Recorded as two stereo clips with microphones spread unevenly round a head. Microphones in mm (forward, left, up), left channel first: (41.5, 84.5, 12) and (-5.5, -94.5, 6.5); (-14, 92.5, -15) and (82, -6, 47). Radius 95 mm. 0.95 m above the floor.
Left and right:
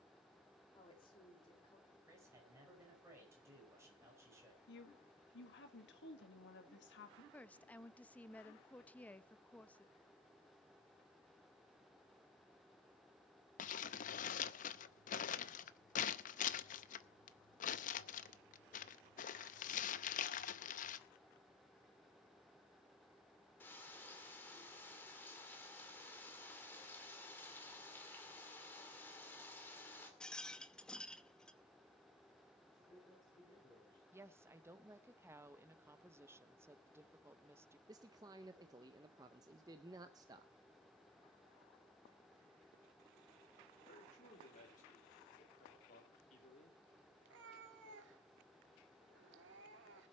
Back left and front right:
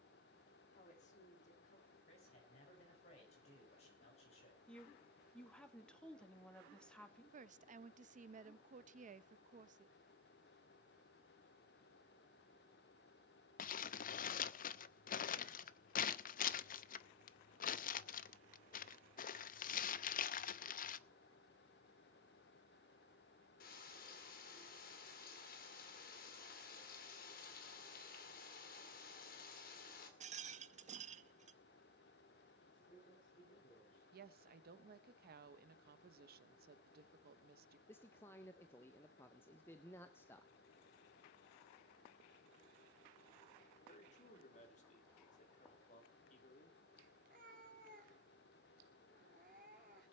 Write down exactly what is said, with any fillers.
Oh, it's too difficult. Chris had never been afraid to do what she felt she should. You... you haven't told anyone of this, have you? First, I went to see Madame Courtier for corset. Yes, I don't like cacao in a composition so difficult, Mister This decline of Italy in the provinces did not stop. Very true, Your Majesty, said Colonel Plump eagerly.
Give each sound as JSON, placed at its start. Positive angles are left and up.
{"t": 0.7, "sound": "a woman speaking", "azimuth_deg": 140, "distance_m": 2.5}
{"t": 2.0, "sound": "a man speaking", "azimuth_deg": 180, "distance_m": 5.0}
{"t": 4.7, "sound": "a woman speaking", "azimuth_deg": 65, "distance_m": 1.9}
{"t": 7.3, "sound": "a woman speaking", "azimuth_deg": -10, "distance_m": 0.7}
{"t": 13.6, "sound": "crumpling", "azimuth_deg": 125, "distance_m": 0.6}
{"t": 23.6, "sound": "frying", "azimuth_deg": 155, "distance_m": 2.0}
{"t": 30.2, "sound": "a rattle", "azimuth_deg": -10, "distance_m": 0.7}
{"t": 32.7, "sound": "a man speaking", "azimuth_deg": 150, "distance_m": 10.0}
{"t": 34.1, "sound": "a woman speaking", "azimuth_deg": -30, "distance_m": 0.8}
{"t": 37.9, "sound": "a man speaking", "azimuth_deg": -170, "distance_m": 0.5}
{"t": 43.9, "sound": "a man speaking", "azimuth_deg": 130, "distance_m": 2.5}
{"t": 47.2, "sound": "a cat meowing", "azimuth_deg": -85, "distance_m": 1.4}